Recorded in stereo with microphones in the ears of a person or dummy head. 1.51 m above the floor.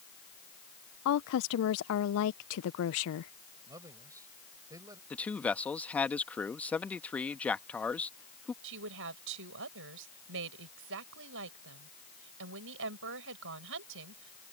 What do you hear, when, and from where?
1.1 s a woman speaking: 80° left
3.7 s a man speaking: 15° right (ahead or behind)
5.1 s a man speaking: 10° left (ahead or behind)
8.6 s a woman speaking: 70° right (ahead or behind)